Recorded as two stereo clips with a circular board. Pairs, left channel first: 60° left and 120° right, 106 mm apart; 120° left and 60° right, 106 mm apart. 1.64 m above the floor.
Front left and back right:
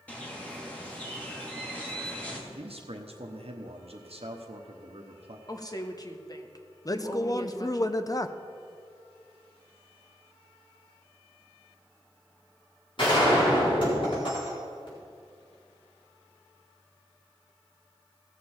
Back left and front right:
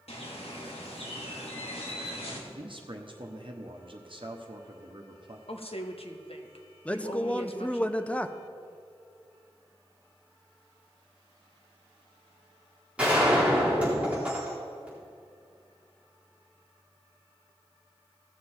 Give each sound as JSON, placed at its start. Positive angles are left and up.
{"t": 0.1, "sound": "a bird", "azimuth_deg": 135, "distance_m": 1.9}
{"t": 2.5, "sound": "a man speaking", "azimuth_deg": -100, "distance_m": 0.9}
{"t": 5.5, "sound": "a woman speaking", "azimuth_deg": 110, "distance_m": 1.0}
{"t": 6.8, "sound": "a man speaking", "azimuth_deg": 50, "distance_m": 0.5}
{"t": 13.0, "sound": "a gunshot", "azimuth_deg": 20, "distance_m": 4.5}